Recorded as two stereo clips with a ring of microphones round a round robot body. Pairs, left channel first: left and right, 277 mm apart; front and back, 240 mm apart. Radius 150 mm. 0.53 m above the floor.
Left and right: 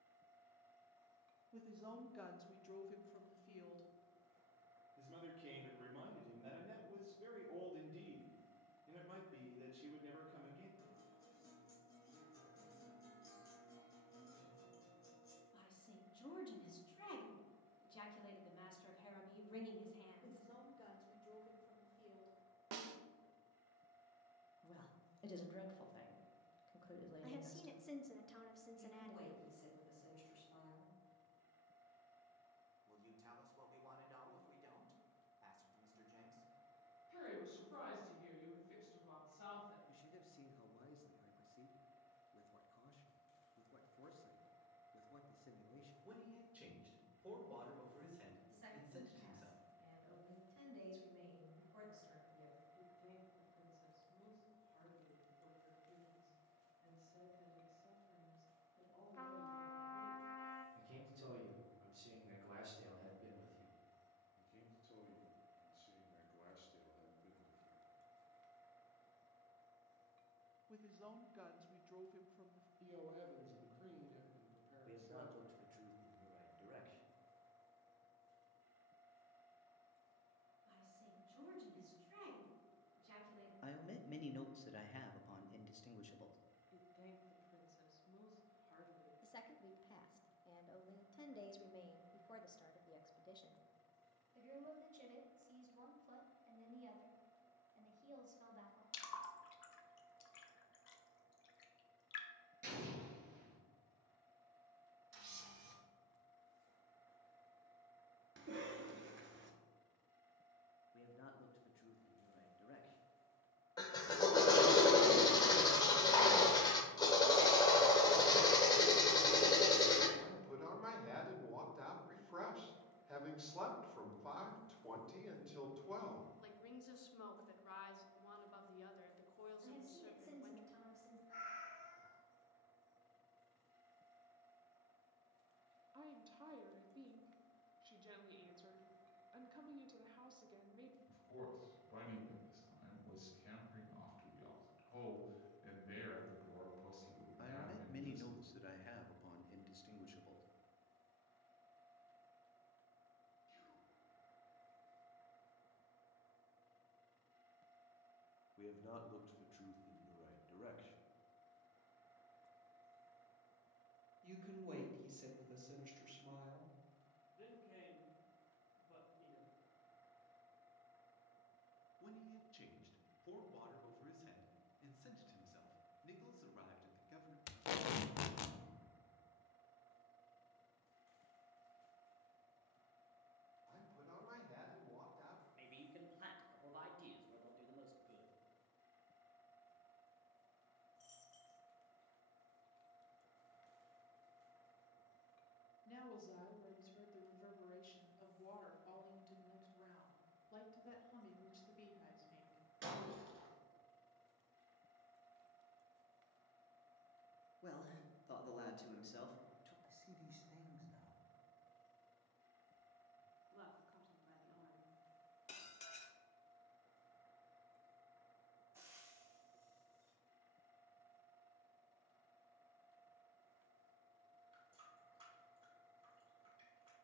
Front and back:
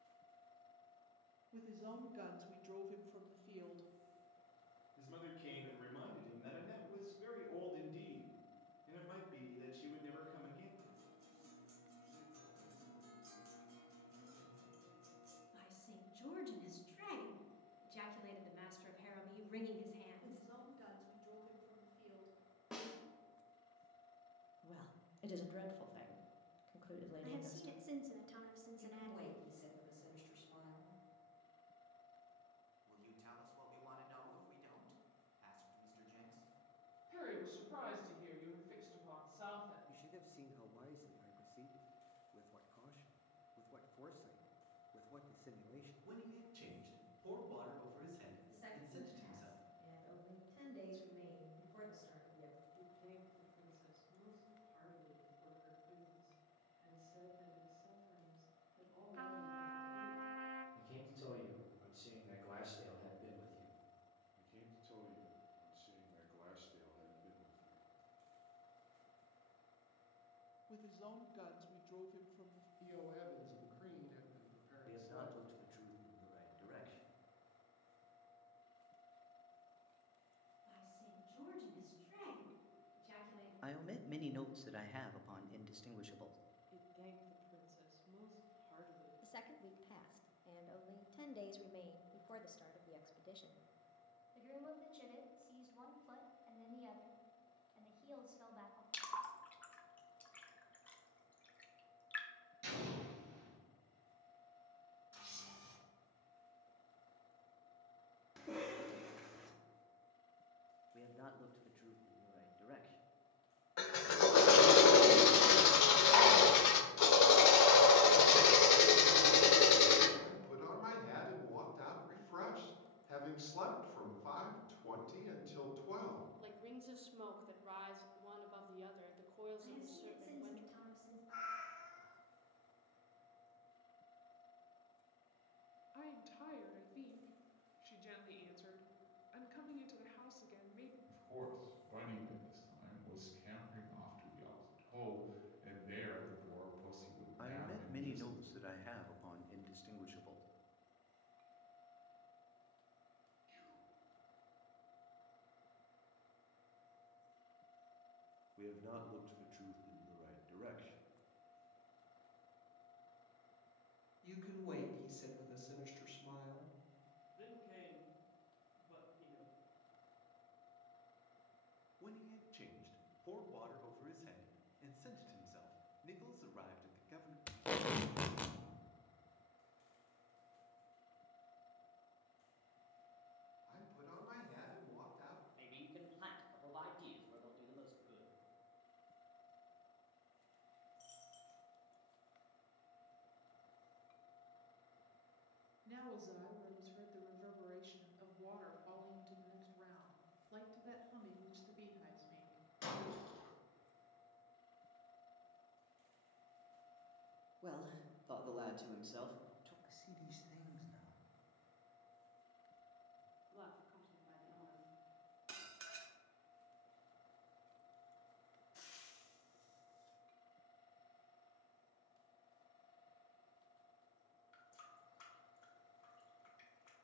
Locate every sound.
1.5 s a woman speaking: 140° right, 0.7 m; by 3.9 s 110° left, 1.1 m
5.0 s a man speaking: 25° right, 1.3 m
10.8 s a guitar: 170° left, 1.9 m
15.5 s a woman speaking: 25° left, 1.6 m
20.2 s a woman speaking: 165° left, 1.9 m
22.7 s a snare drum: 90° right, 0.7 m
24.6 s a woman speaking: 35° left, 1.0 m
27.2 s a woman speaking: straight behind, 1.0 m
28.8 s a woman speaking: 50° left, 3 m
32.9 s a man speaking: 165° right, 1.4 m
37.1 s a woman speaking: 105° left, 3 m
39.9 s a man speaking: 80° left, 0.8 m
46.0 s a man speaking: 175° right, 2 m
48.5 s a woman speaking: 105° right, 3 m
52.7 s a woman speaking: 145° left, 2.5 m
59.1 s a trumpet: 170° left, 0.6 m
60.8 s a man speaking: 65° right, 1.6 m
64.4 s a man speaking: 125° left, 1.0 m
70.7 s a woman speaking: 10° right, 0.7 m
72.8 s a man speaking: 25° right, 1.1 m
74.8 s a man speaking: 30° right, 1.3 m
80.7 s a woman speaking: 50° right, 2.5 m
83.6 s a man speaking: 95° left, 0.7 m
86.7 s a woman speaking: 125° left, 1.2 m
89.2 s a woman speaking: 40° left, 0.7 m
94.3 s a woman speaking: 100° right, 1.2 m
98.9 s a splash: 85° left, 1.0 m
102.6 s an explosion: 155° right, 2.5 m
105.1 s a camera shutter: 100° right, 2.5 m
108.4 s a cough: 90° right, 1.1 m
110.9 s a man speaking: 85° left, 0.8 m
113.8 s a drill: 10° left, 0.8 m
120.2 s a man speaking: straight ahead, 1.8 m
126.4 s a woman speaking: 115° left, 1.0 m
129.6 s a woman speaking: 170° right, 2.5 m
131.3 s a cat meowing: 25° left, 1.3 m
135.9 s a woman speaking: 20° right, 0.9 m
141.1 s a man speaking: 130° left, 3 m
147.4 s a man speaking: 75° left, 0.8 m
153.5 s whispering: 160° left, 1.2 m
158.6 s a man speaking: 140° left, 0.9 m
164.2 s a woman speaking: 30° right, 1.6 m
167.3 s a man speaking: 30° left, 1.6 m
172.0 s a man speaking: 80° left, 1.1 m
177.5 s tape being pulled: 85° left, 0.5 m
183.7 s a man speaking: 15° right, 2.5 m
185.6 s a man speaking: 125° right, 1.1 m
190.9 s a dropped coin: 25° left, 2 m
195.8 s a woman speaking: 145° left, 1.5 m
202.8 s breaking glass: 35° right, 1.7 m
207.6 s a man speaking: 120° left, 1.1 m
209.8 s a man speaking: 10° right, 1.0 m
213.5 s a woman speaking: 115° right, 1.4 m
215.5 s dishes clattering: 155° left, 0.9 m
218.7 s frying: 10° right, 1.0 m
224.5 s a running tap: 15° right, 2.5 m